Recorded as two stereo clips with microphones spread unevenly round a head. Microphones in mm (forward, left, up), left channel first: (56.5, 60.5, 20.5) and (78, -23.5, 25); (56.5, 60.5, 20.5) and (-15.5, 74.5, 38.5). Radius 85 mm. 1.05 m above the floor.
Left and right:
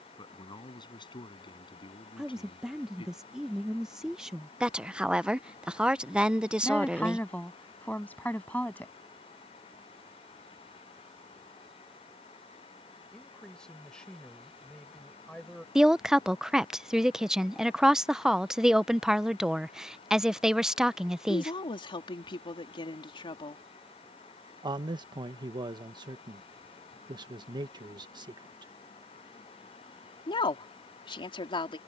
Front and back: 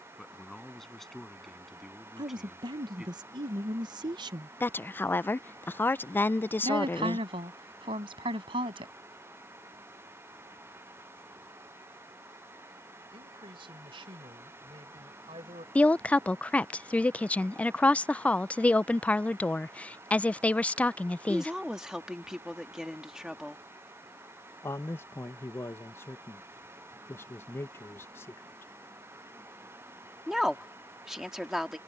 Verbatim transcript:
But when all was restored again to the old routine, I was abandoned this evening on the seashore. Better, however, the heart than the disorderly. The carnival forms part of politics. Increasing machinery may be either... The old couple crept through the kitchen and across the hall to the open parlor door, as if they were stalking a thief. He's always helping people that get into trouble. On this point he was uncertain. This was nature's secret. No, she answered loudly.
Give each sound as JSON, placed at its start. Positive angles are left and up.
{"t": 0.2, "sound": "a man speaking", "azimuth_deg": 70}
{"t": 2.2, "sound": "a man speaking", "azimuth_deg": -160}
{"t": 4.6, "sound": "a woman speaking", "azimuth_deg": 0}
{"t": 6.6, "sound": "a woman speaking", "azimuth_deg": -175}
{"t": 13.1, "sound": "a man speaking", "azimuth_deg": -170}
{"t": 15.8, "sound": "a woman speaking", "azimuth_deg": 5}
{"t": 21.3, "sound": "a woman speaking", "azimuth_deg": 85}
{"t": 24.6, "sound": "a man speaking", "azimuth_deg": -55}
{"t": 30.3, "sound": "a woman speaking", "azimuth_deg": 85}